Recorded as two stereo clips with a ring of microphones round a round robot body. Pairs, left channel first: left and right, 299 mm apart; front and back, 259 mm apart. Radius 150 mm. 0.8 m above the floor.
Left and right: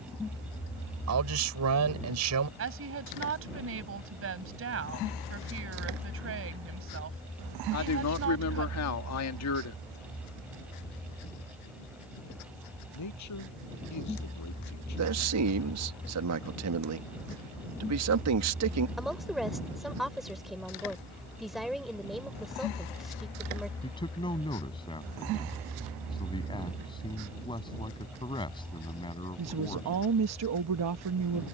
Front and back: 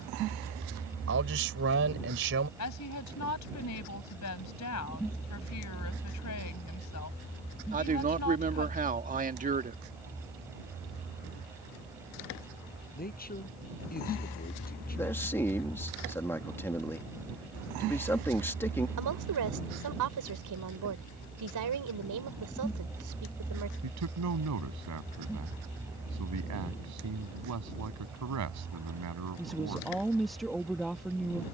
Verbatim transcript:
I'll just run and show... As he had not been able to bend down for fear of betraying himself. I do not remember how I endured it. Nature is the great teacher. There seems, said Michael timidly, to be something sticking. Amongst the rest, some officers came on board, desiring in the name of the Sultan to speak with the merchant. He took no notice after that, so the act seemed less like a caress than a matter of... This was all Mister Oberdoffer knew.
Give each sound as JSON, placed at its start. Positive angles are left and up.
{"t": 1.1, "sound": "a man speaking", "azimuth_deg": -125}
{"t": 2.6, "sound": "a woman speaking", "azimuth_deg": -40}
{"t": 7.7, "sound": "a man speaking", "azimuth_deg": 125}
{"t": 12.9, "sound": "a man speaking", "azimuth_deg": 55}
{"t": 15.0, "sound": "a man speaking", "azimuth_deg": -80}
{"t": 19.0, "sound": "a woman speaking", "azimuth_deg": 180}
{"t": 23.8, "sound": "a man speaking", "azimuth_deg": 165}
{"t": 29.4, "sound": "a woman speaking", "azimuth_deg": -90}